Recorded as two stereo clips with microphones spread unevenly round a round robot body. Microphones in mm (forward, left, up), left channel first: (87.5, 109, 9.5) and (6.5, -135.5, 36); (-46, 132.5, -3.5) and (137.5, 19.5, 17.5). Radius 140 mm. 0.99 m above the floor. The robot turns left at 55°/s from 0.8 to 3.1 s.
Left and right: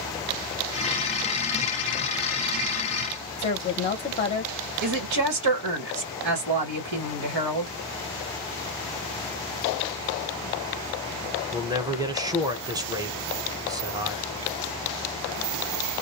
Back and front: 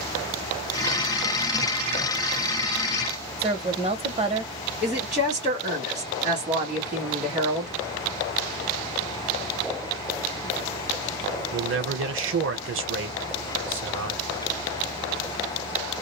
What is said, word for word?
Served with melted butter. Is it jest or earnest? Asked Lottie, appealing to Harold. We'll never get ashore at this rate, said I.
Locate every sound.
3.4 s a woman speaking: 25° left, 0.8 m
4.8 s a woman speaking: 120° right, 1.2 m
11.5 s a man speaking: 30° right, 0.9 m